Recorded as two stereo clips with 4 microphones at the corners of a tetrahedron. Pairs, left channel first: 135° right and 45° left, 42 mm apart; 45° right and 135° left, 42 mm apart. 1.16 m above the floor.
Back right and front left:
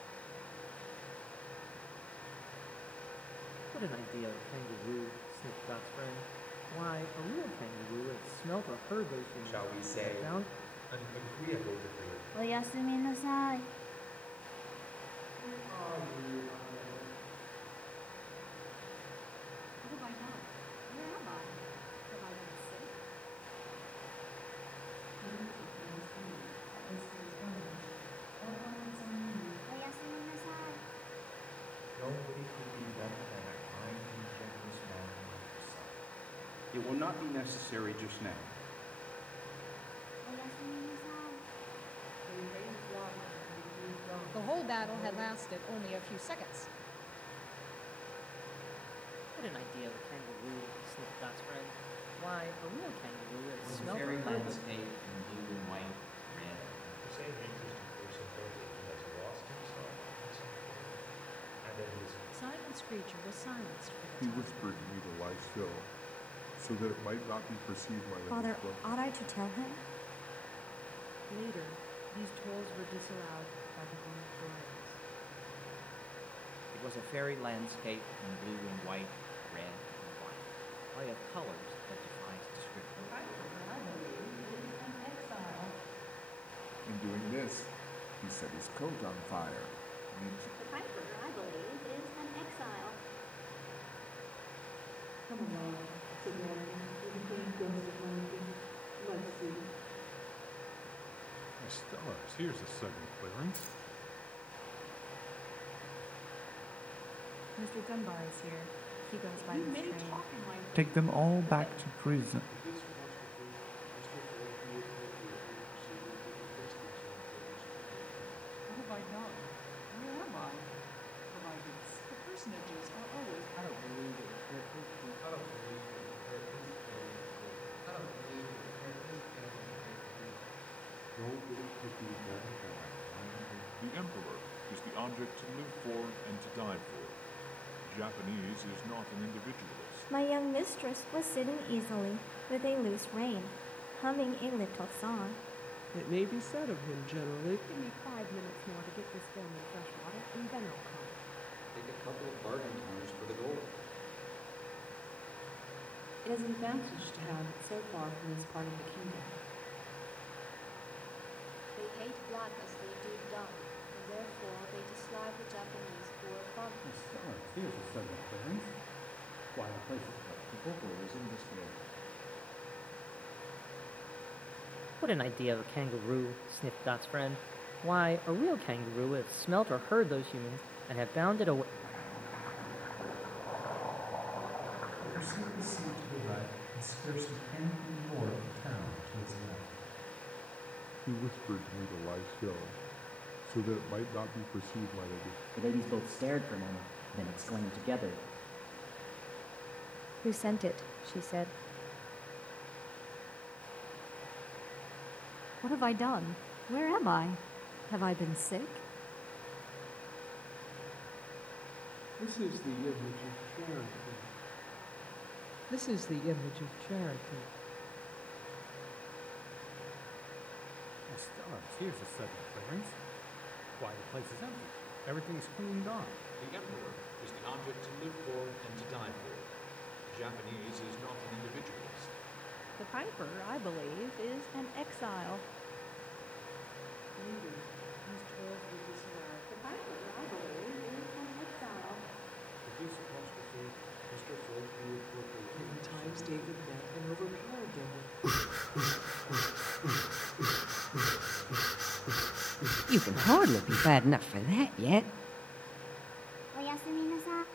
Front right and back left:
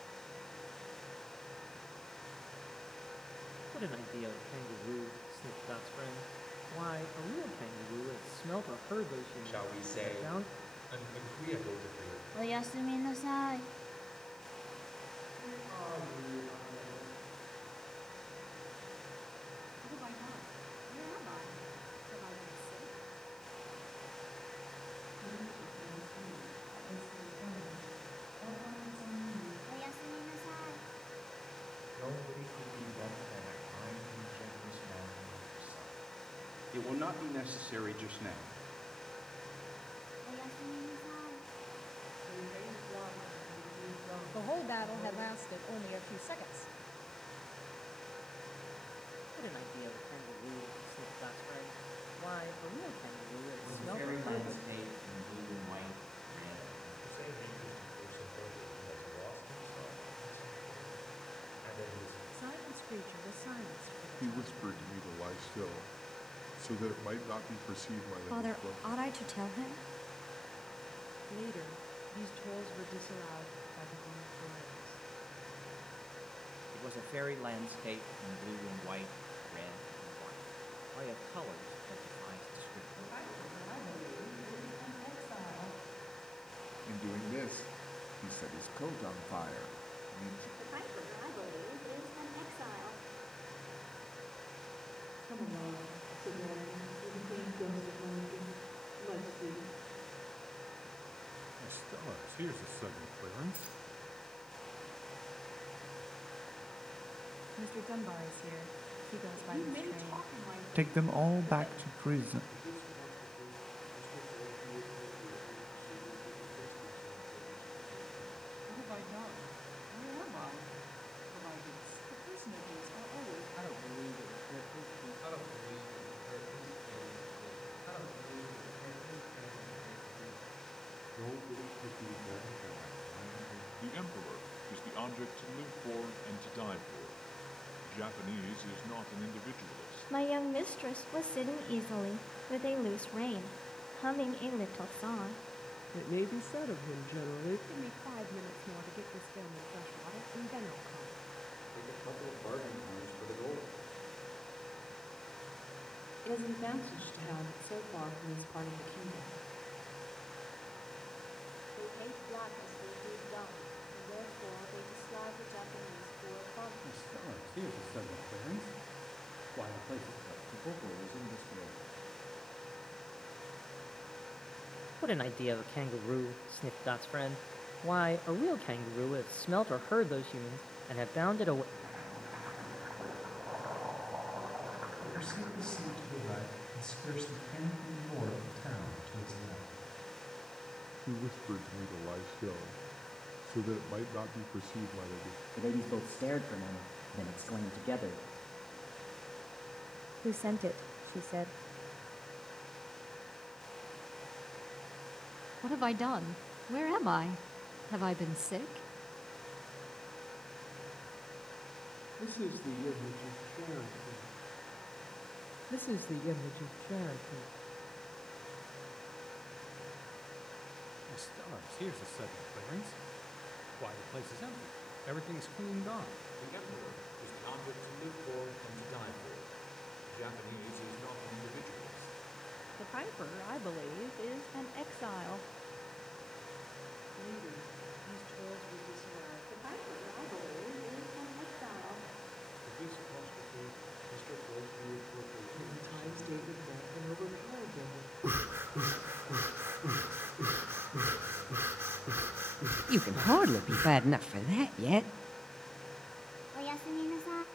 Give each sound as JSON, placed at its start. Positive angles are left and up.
{"t": 3.7, "sound": "a man speaking", "azimuth_deg": -130, "distance_m": 1.2}
{"t": 9.4, "sound": "a man speaking", "azimuth_deg": -110, "distance_m": 4.0}
{"t": 12.3, "sound": "a woman speaking", "azimuth_deg": -120, "distance_m": 0.8}
{"t": 15.4, "sound": "a man speaking", "azimuth_deg": 85, "distance_m": 5.0}
{"t": 19.8, "sound": "a woman speaking", "azimuth_deg": 95, "distance_m": 3.0}
{"t": 25.2, "sound": "a woman speaking", "azimuth_deg": -170, "distance_m": 7.5}
{"t": 29.7, "sound": "a woman speaking", "azimuth_deg": 50, "distance_m": 1.4}
{"t": 32.0, "sound": "a man speaking", "azimuth_deg": 80, "distance_m": 4.5}
{"t": 36.7, "sound": "a man speaking", "azimuth_deg": 80, "distance_m": 2.5}
{"t": 40.2, "sound": "a woman speaking", "azimuth_deg": -125, "distance_m": 1.7}
{"t": 42.3, "sound": "a woman speaking", "azimuth_deg": 95, "distance_m": 6.0}
{"t": 44.3, "sound": "a woman speaking", "azimuth_deg": -55, "distance_m": 1.1}
{"t": 49.4, "sound": "a man speaking", "azimuth_deg": -40, "distance_m": 1.2}
{"t": 53.6, "sound": "a man speaking", "azimuth_deg": 125, "distance_m": 7.0}
{"t": 57.0, "sound": "a man speaking", "azimuth_deg": -20, "distance_m": 4.0}
{"t": 62.3, "sound": "a woman speaking", "azimuth_deg": 125, "distance_m": 1.7}
{"t": 64.2, "sound": "a man speaking", "azimuth_deg": -130, "distance_m": 1.3}
{"t": 68.3, "sound": "a woman speaking", "azimuth_deg": -145, "distance_m": 1.2}
{"t": 71.3, "sound": "a woman speaking", "azimuth_deg": 10, "distance_m": 1.3}
{"t": 76.7, "sound": "a man speaking", "azimuth_deg": 90, "distance_m": 1.3}
{"t": 83.0, "sound": "a woman speaking", "azimuth_deg": -15, "distance_m": 7.5}
{"t": 86.9, "sound": "a man speaking", "azimuth_deg": -95, "distance_m": 2.0}
{"t": 90.6, "sound": "a woman speaking", "azimuth_deg": 115, "distance_m": 3.0}
{"t": 95.3, "sound": "a woman speaking", "azimuth_deg": 70, "distance_m": 3.0}
{"t": 101.6, "sound": "a man speaking", "azimuth_deg": 165, "distance_m": 1.0}
{"t": 103.5, "sound": "keys jangling", "azimuth_deg": -170, "distance_m": 3.0}
{"t": 107.6, "sound": "a woman speaking", "azimuth_deg": 90, "distance_m": 1.6}
{"t": 109.4, "sound": "a woman speaking", "azimuth_deg": 95, "distance_m": 3.0}
{"t": 110.8, "sound": "a man speaking", "azimuth_deg": 85, "distance_m": 0.7}
{"t": 112.5, "sound": "a man speaking", "azimuth_deg": -65, "distance_m": 4.0}
{"t": 118.7, "sound": "a woman speaking", "azimuth_deg": 180, "distance_m": 2.5}
{"t": 122.1, "sound": "a woman speaking", "azimuth_deg": 120, "distance_m": 2.5}
{"t": 123.6, "sound": "a man speaking", "azimuth_deg": 40, "distance_m": 1.5}
{"t": 125.2, "sound": "a man speaking", "azimuth_deg": -150, "distance_m": 4.0}
{"t": 127.9, "sound": "a man speaking", "azimuth_deg": -20, "distance_m": 5.5}
{"t": 131.2, "sound": "a man speaking", "azimuth_deg": -115, "distance_m": 2.5}
{"t": 133.8, "sound": "a man speaking", "azimuth_deg": 15, "distance_m": 1.0}
{"t": 140.1, "sound": "a woman speaking", "azimuth_deg": -100, "distance_m": 1.2}
{"t": 145.9, "sound": "a woman speaking", "azimuth_deg": -45, "distance_m": 0.6}
{"t": 147.7, "sound": "a woman speaking", "azimuth_deg": 180, "distance_m": 1.0}
{"t": 151.8, "sound": "a man speaking", "azimuth_deg": -35, "distance_m": 4.5}
{"t": 156.2, "sound": "a woman speaking", "azimuth_deg": 0, "distance_m": 2.5}
{"t": 161.8, "sound": "a woman speaking", "azimuth_deg": -55, "distance_m": 2.5}
{"t": 166.8, "sound": "a man speaking", "azimuth_deg": -140, "distance_m": 1.9}
{"t": 170.3, "sound": "a man speaking", "azimuth_deg": -75, "distance_m": 2.0}
{"t": 175.0, "sound": "a man speaking", "azimuth_deg": 5, "distance_m": 0.6}
{"t": 181.7, "sound": "boiling", "azimuth_deg": -170, "distance_m": 9.0}
{"t": 185.0, "sound": "a man speaking", "azimuth_deg": 25, "distance_m": 7.5}
{"t": 191.1, "sound": "a man speaking", "azimuth_deg": -160, "distance_m": 0.8}
{"t": 195.6, "sound": "a man speaking", "azimuth_deg": -5, "distance_m": 1.5}
{"t": 200.2, "sound": "a woman speaking", "azimuth_deg": 130, "distance_m": 0.5}
{"t": 205.6, "sound": "a woman speaking", "azimuth_deg": -150, "distance_m": 0.7}
{"t": 212.2, "sound": "a man speaking", "azimuth_deg": -85, "distance_m": 2.5}
{"t": 215.7, "sound": "a man speaking", "azimuth_deg": -65, "distance_m": 1.1}
{"t": 221.1, "sound": "a man speaking", "azimuth_deg": 45, "distance_m": 1.2}
{"t": 226.4, "sound": "a man speaking", "azimuth_deg": -25, "distance_m": 3.0}
{"t": 232.8, "sound": "a woman speaking", "azimuth_deg": -85, "distance_m": 0.7}
{"t": 237.2, "sound": "a woman speaking", "azimuth_deg": -125, "distance_m": 2.0}
{"t": 239.5, "sound": "a woman speaking", "azimuth_deg": -170, "distance_m": 4.0}
{"t": 242.7, "sound": "a man speaking", "azimuth_deg": 15, "distance_m": 3.0}
{"t": 245.5, "sound": "a woman speaking", "azimuth_deg": 135, "distance_m": 2.5}
{"t": 248.2, "sound": "breathing", "azimuth_deg": 135, "distance_m": 2.5}
{"t": 252.9, "sound": "a man speaking", "azimuth_deg": 85, "distance_m": 0.5}
{"t": 256.5, "sound": "a woman speaking", "azimuth_deg": -100, "distance_m": 1.0}